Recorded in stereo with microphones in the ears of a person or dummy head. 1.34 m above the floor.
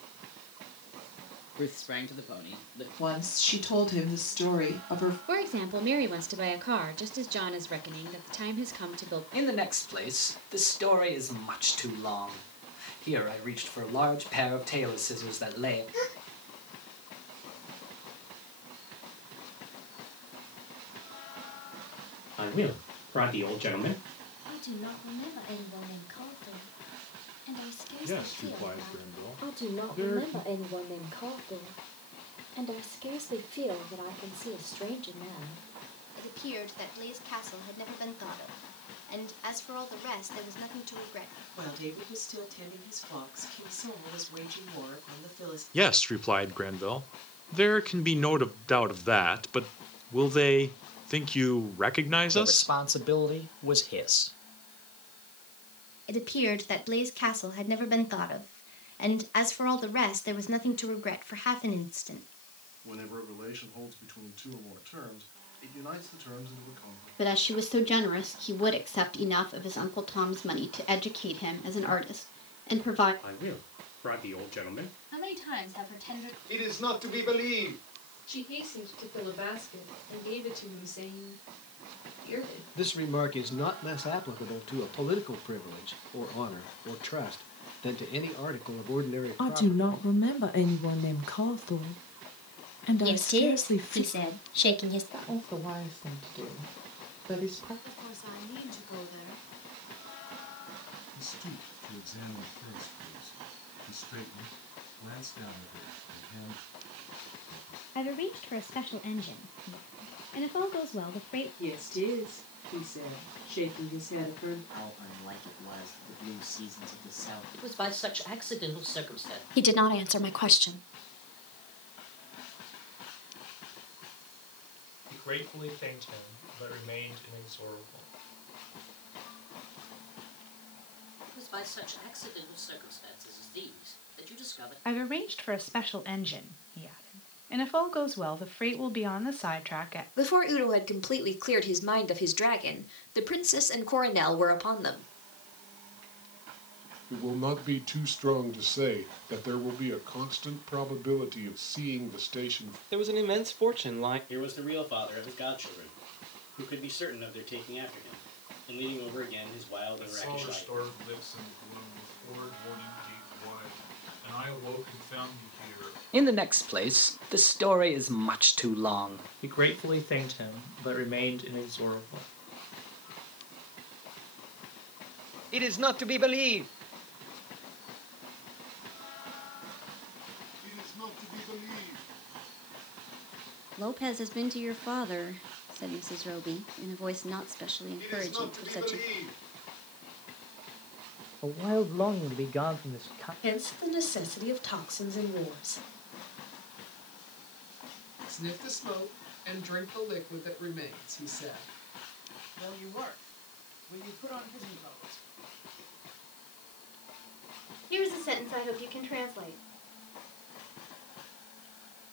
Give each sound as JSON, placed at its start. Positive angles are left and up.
{"t": 1.6, "sound": "a man speaking", "side_deg": 50, "distance_m": 0.6}
{"t": 3.0, "sound": "a woman speaking", "side_deg": 80, "distance_m": 1.7}
{"t": 5.3, "sound": "a woman speaking", "side_deg": -45, "distance_m": 0.8}
{"t": 9.3, "sound": "a man speaking", "side_deg": 60, "distance_m": 3.0}
{"t": 15.9, "sound": "a gasp", "side_deg": 60, "distance_m": 4.5}
{"t": 22.4, "sound": "a man speaking", "side_deg": 35, "distance_m": 1.6}
{"t": 24.5, "sound": "a woman speaking", "side_deg": 60, "distance_m": 2.5}
{"t": 28.0, "sound": "a man speaking", "side_deg": 50, "distance_m": 0.9}
{"t": 29.4, "sound": "a woman speaking", "side_deg": 35, "distance_m": 2.5}
{"t": 36.2, "sound": "a woman speaking", "side_deg": 80, "distance_m": 1.5}
{"t": 41.5, "sound": "a woman speaking", "side_deg": 80, "distance_m": 6.5}
{"t": 45.7, "sound": "a man speaking", "side_deg": 5, "distance_m": 0.5}
{"t": 52.4, "sound": "a man speaking", "side_deg": 85, "distance_m": 1.0}
{"t": 56.1, "sound": "a woman speaking", "side_deg": 55, "distance_m": 1.2}
{"t": 62.8, "sound": "a man speaking", "side_deg": 55, "distance_m": 3.5}
{"t": 67.2, "sound": "a woman speaking", "side_deg": 35, "distance_m": 1.4}
{"t": 73.2, "sound": "a man speaking", "side_deg": 80, "distance_m": 1.3}
{"t": 75.1, "sound": "a woman speaking", "side_deg": 70, "distance_m": 8.0}
{"t": 76.5, "sound": "a man speaking", "side_deg": 20, "distance_m": 3.5}
{"t": 78.3, "sound": "a woman speaking", "side_deg": 90, "distance_m": 4.5}
{"t": 82.8, "sound": "a man speaking", "side_deg": 30, "distance_m": 0.9}
{"t": 89.4, "sound": "a woman speaking", "side_deg": 55, "distance_m": 0.8}
{"t": 93.0, "sound": "a woman speaking", "side_deg": 50, "distance_m": 1.8}
{"t": 95.1, "sound": "a woman speaking", "side_deg": 5, "distance_m": 1.5}
{"t": 97.8, "sound": "a woman speaking", "side_deg": 75, "distance_m": 4.0}
{"t": 101.2, "sound": "a man speaking", "side_deg": 65, "distance_m": 6.5}
{"t": 108.0, "sound": "a woman speaking", "side_deg": 40, "distance_m": 0.6}
{"t": 111.6, "sound": "a woman speaking", "side_deg": 50, "distance_m": 2.0}
{"t": 114.7, "sound": "a man speaking", "side_deg": 75, "distance_m": 7.0}
{"t": 117.5, "sound": "a man speaking", "side_deg": 10, "distance_m": 1.5}
{"t": 119.6, "sound": "a woman speaking", "side_deg": 65, "distance_m": 0.8}
{"t": 125.1, "sound": "a man speaking", "side_deg": 75, "distance_m": 3.0}
{"t": 131.3, "sound": "a man speaking", "side_deg": 75, "distance_m": 8.0}
{"t": 134.8, "sound": "a woman speaking", "side_deg": 10, "distance_m": 0.9}
{"t": 140.2, "sound": "a woman speaking", "side_deg": 75, "distance_m": 1.4}
{"t": 147.1, "sound": "a man speaking", "side_deg": -15, "distance_m": 1.1}
{"t": 152.9, "sound": "a man speaking", "side_deg": -30, "distance_m": 0.8}
{"t": 154.3, "sound": "a man speaking", "side_deg": 75, "distance_m": 6.5}
{"t": 160.0, "sound": "a man speaking", "side_deg": 85, "distance_m": 6.5}
{"t": 166.1, "sound": "a man speaking", "side_deg": -5, "distance_m": 0.7}
{"t": 169.4, "sound": "a man speaking", "side_deg": 60, "distance_m": 1.2}
{"t": 175.5, "sound": "a man speaking", "side_deg": -5, "distance_m": 0.7}
{"t": 180.6, "sound": "a man speaking", "side_deg": 80, "distance_m": 8.0}
{"t": 183.8, "sound": "a woman speaking", "side_deg": -5, "distance_m": 0.8}
{"t": 188.0, "sound": "a man speaking", "side_deg": 85, "distance_m": 4.5}
{"t": 191.4, "sound": "a man speaking", "side_deg": 5, "distance_m": 0.5}
{"t": 193.4, "sound": "a woman speaking", "side_deg": 60, "distance_m": 2.5}
{"t": 198.3, "sound": "a woman speaking", "side_deg": 65, "distance_m": 3.5}
{"t": 202.6, "sound": "a woman speaking", "side_deg": 70, "distance_m": 6.0}
{"t": 207.9, "sound": "a woman speaking", "side_deg": 55, "distance_m": 3.0}